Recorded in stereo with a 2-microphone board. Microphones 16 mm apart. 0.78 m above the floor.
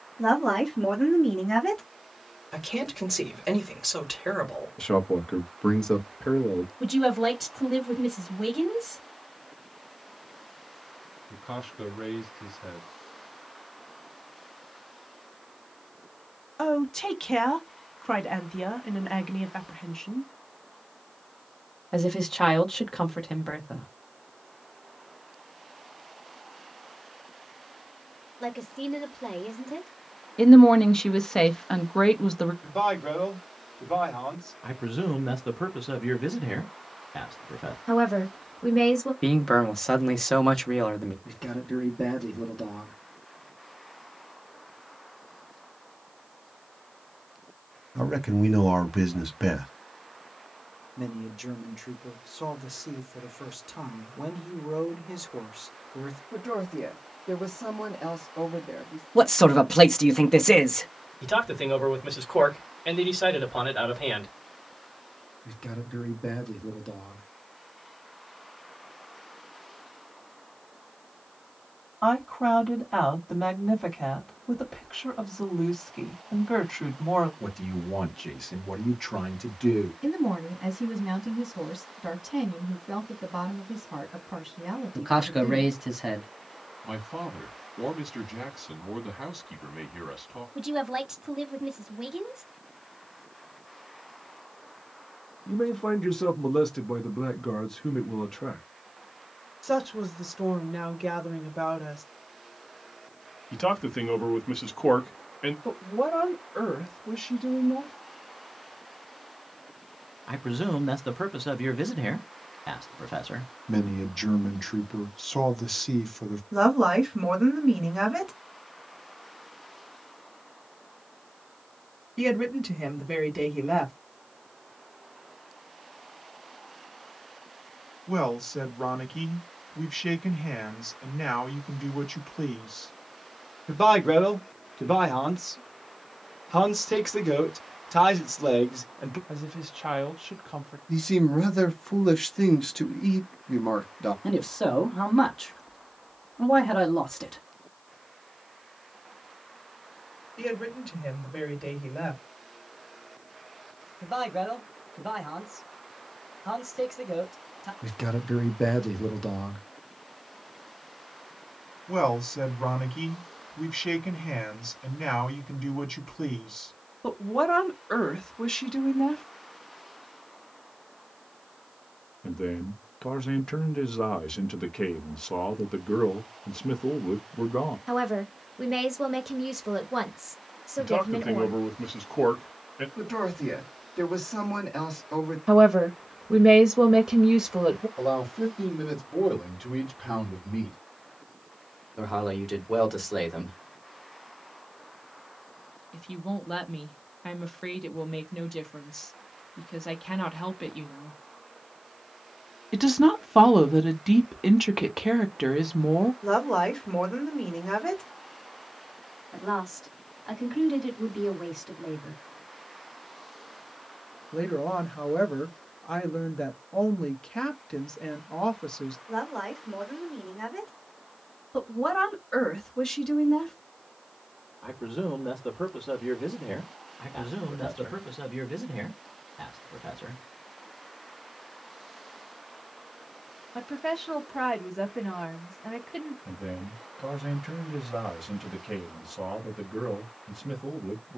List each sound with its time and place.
0.2 s a woman speaking: 25° left (ahead or behind), 1.8 m
2.5 s a woman speaking: 5° left (ahead or behind), 1.5 m
4.8 s a man speaking: 60° left (ahead or behind), 0.7 m
6.8 s a woman speaking: 15° right (ahead or behind), 1.0 m
11.3 s a man speaking: 10° right (ahead or behind), 1.6 m
16.6 s a woman speaking: 30° left (ahead or behind), 0.7 m
21.9 s a woman speaking: 40° left (ahead or behind), 0.9 m
28.4 s a woman speaking: 40° left (ahead or behind), 1.3 m
30.4 s a woman speaking: 40° left (ahead or behind), 0.5 m
32.6 s a man speaking: 50° left (ahead or behind), 1.6 m
34.6 s a man speaking: centre (ahead or behind), 0.7 m
37.9 s a woman speaking: 25° left (ahead or behind), 1.0 m
39.2 s a man speaking: 20° left (ahead or behind), 0.6 m
41.2 s a man speaking: 25° left (ahead or behind), 1.1 m
48.0 s a man speaking: 25° right (ahead or behind), 0.9 m
51.0 s a man speaking: 15° right (ahead or behind), 0.9 m
56.3 s a woman speaking: 15° left (ahead or behind), 1.1 m
59.1 s a man speaking: 25° left (ahead or behind), 0.6 m
61.2 s a man speaking: centre (ahead or behind), 1.5 m
65.5 s a man speaking: 50° left (ahead or behind), 1.1 m
72.0 s a woman speaking: 35° left (ahead or behind), 1.7 m
77.4 s a man speaking: 20° left (ahead or behind), 0.9 m
80.0 s a woman speaking: 15° right (ahead or behind), 1.2 m
85.0 s a man speaking: 30° right (ahead or behind), 1.1 m
86.8 s a man speaking: 10° right (ahead or behind), 1.3 m
90.5 s a woman speaking: 50° right (ahead or behind), 0.8 m
95.5 s a man speaking: 25° left (ahead or behind), 0.6 m
99.6 s a woman speaking: 5° right (ahead or behind), 1.0 m
103.5 s a man speaking: 25° left (ahead or behind), 0.7 m
105.7 s a woman speaking: 30° left (ahead or behind), 0.8 m
110.3 s a man speaking: 10° left (ahead or behind), 0.6 m
113.7 s a man speaking: 15° left (ahead or behind), 0.8 m
116.5 s a woman speaking: 40° right (ahead or behind), 1.1 m
122.2 s a woman speaking: 10° right (ahead or behind), 1.2 m
128.1 s a man speaking: 15° left (ahead or behind), 1.0 m
133.7 s a man speaking: 5° left (ahead or behind), 1.0 m
139.3 s a woman speaking: 35° right (ahead or behind), 0.7 m
140.9 s a man speaking: 15° left (ahead or behind), 0.6 m
144.2 s a man speaking: 35° left (ahead or behind), 1.4 m
150.4 s a woman speaking: 50° left (ahead or behind), 1.7 m
154.0 s a man speaking: 15° right (ahead or behind), 0.9 m
157.8 s a man speaking: 10° left (ahead or behind), 0.6 m
161.9 s a man speaking: 45° left (ahead or behind), 2.0 m
167.0 s a woman speaking: 45° left (ahead or behind), 0.9 m
172.2 s a man speaking: 45° left (ahead or behind), 0.6 m
177.9 s a woman speaking: 25° right (ahead or behind), 0.8 m
180.8 s a man speaking: 25° right (ahead or behind), 1.0 m
183.0 s a woman speaking: 25° left (ahead or behind), 1.8 m
185.5 s a woman speaking: 55° right (ahead or behind), 0.6 m
188.0 s a man speaking: centre (ahead or behind), 1.4 m
192.0 s a man speaking: 10° left (ahead or behind), 1.3 m
195.9 s a woman speaking: 20° left (ahead or behind), 0.9 m
202.7 s a woman speaking: 25° right (ahead or behind), 0.6 m
206.2 s a woman speaking: 45° left (ahead or behind), 1.2 m
209.3 s a woman speaking: 10° left (ahead or behind), 1.5 m
214.3 s a woman speaking: 60° left (ahead or behind), 0.8 m
219.1 s a woman speaking: 10° left (ahead or behind), 1.4 m
221.5 s a woman speaking: 35° left (ahead or behind), 1.5 m
224.6 s a man speaking: 35° left (ahead or behind), 1.3 m
227.0 s a man speaking: centre (ahead or behind), 1.0 m
233.6 s a woman speaking: 10° left (ahead or behind), 0.7 m
236.2 s a man speaking: 15° right (ahead or behind), 1.0 m